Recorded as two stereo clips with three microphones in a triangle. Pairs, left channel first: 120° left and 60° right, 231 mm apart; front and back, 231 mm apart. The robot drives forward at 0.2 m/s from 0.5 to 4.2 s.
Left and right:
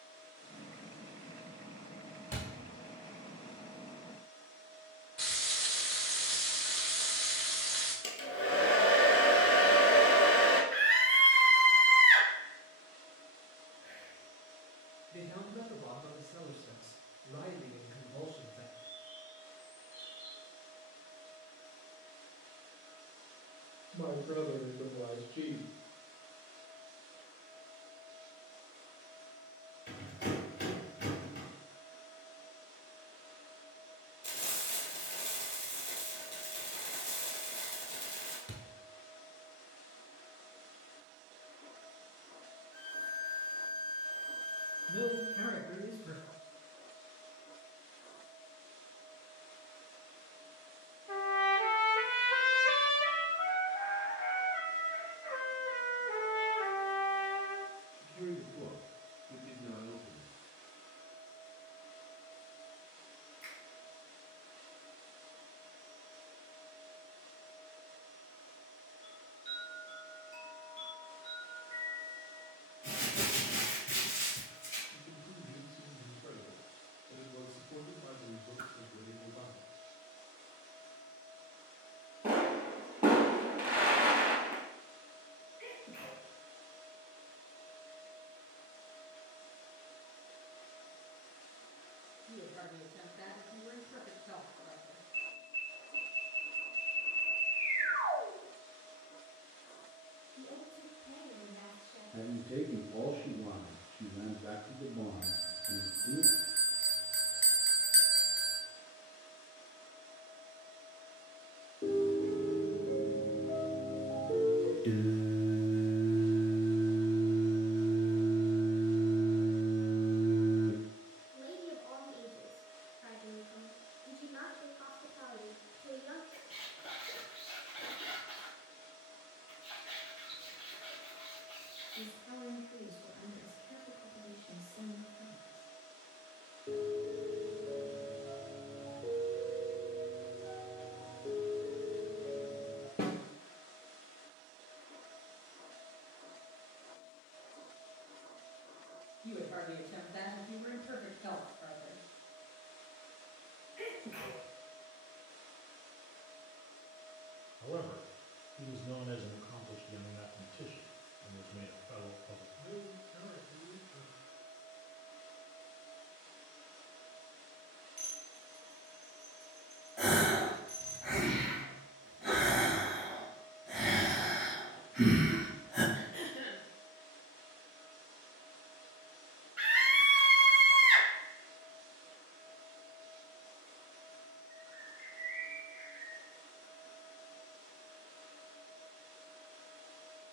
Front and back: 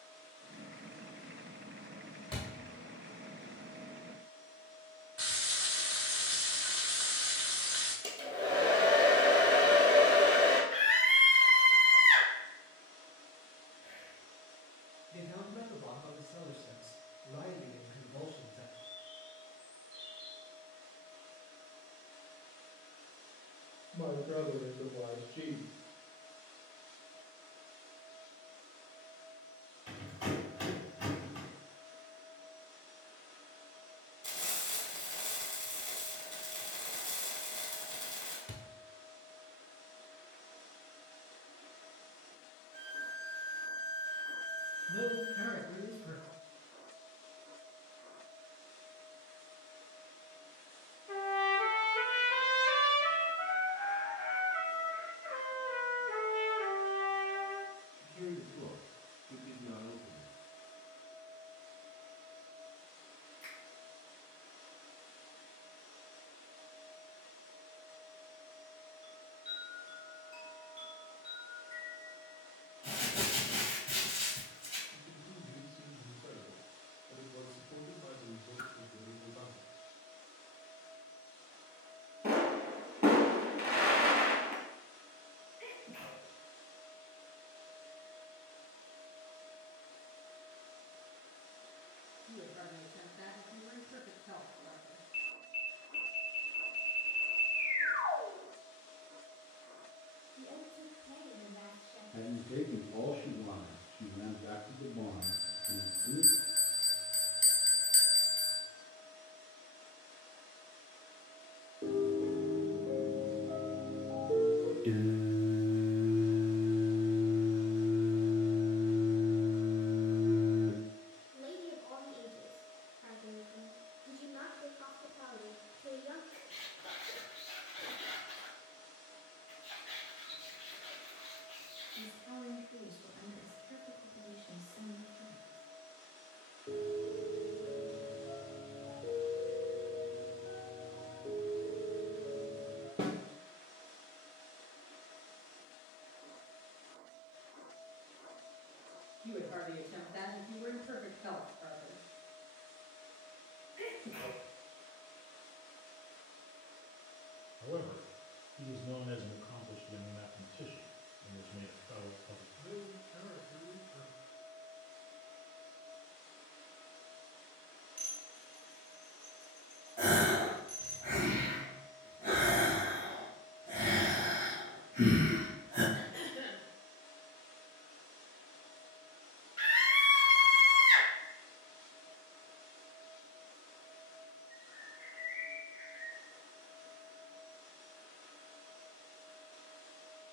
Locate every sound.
2.3 s a thud: 65° left, 1.5 m
5.2 s frying: 175° left, 1.6 m
8.0 s a hair dryer: 110° left, 0.6 m
10.7 s a scream: 160° right, 1.3 m
13.8 s whispering: 155° right, 1.2 m
15.1 s a man speaking: 60° left, 1.3 m
18.7 s a bird: 10° left, 0.8 m
23.9 s a woman speaking: 60° left, 1.4 m
29.9 s a rattle: 165° left, 1.8 m
34.2 s frying: 160° left, 2.0 m
38.5 s a thud: 170° left, 0.6 m
42.7 s a violin: 160° right, 1.1 m
44.9 s a man speaking: 50° left, 1.3 m
51.1 s a trumpet: 50° left, 1.4 m
58.0 s a man speaking: 25° left, 1.6 m
63.4 s a finger snap: 80° left, 1.5 m
69.0 s a chime: 150° left, 1.1 m
72.8 s crumpling: 120° left, 1.5 m
74.9 s a man speaking: 65° left, 1.6 m
78.6 s a whoosh: 20° right, 0.5 m
82.2 s a pop: 140° right, 1.1 m
85.6 s a sneeze: 90° left, 1.8 m
92.3 s a woman speaking: 155° right, 1.3 m
95.1 s an alarm: 50° left, 1.5 m
100.4 s a woman speaking: 140° left, 1.4 m
102.1 s a man speaking: straight ahead, 1.7 m
105.2 s a bell: 165° right, 0.9 m
111.8 s a piano: 165° left, 1.2 m
114.8 s singing: 130° left, 0.6 m
121.3 s a woman speaking: 10° left, 1.2 m
126.3 s a squeak: 55° left, 0.9 m
131.9 s a woman speaking: 175° left, 1.8 m
136.7 s a piano: 25° left, 0.6 m
143.0 s a snare drum: 160° left, 0.8 m
149.2 s a woman speaking: 175° left, 1.9 m
153.8 s a sneeze: 145° right, 1.5 m
157.6 s a man speaking: 170° left, 1.9 m
162.6 s a man speaking: 105° left, 1.1 m
168.0 s dishes clattering: 85° left, 1.3 m
170.0 s a gasp: 150° right, 1.4 m
175.9 s throat clearing: 75° left, 1.1 m
179.6 s a scream: 10° left, 1.2 m
184.5 s a bird: 20° left, 2.0 m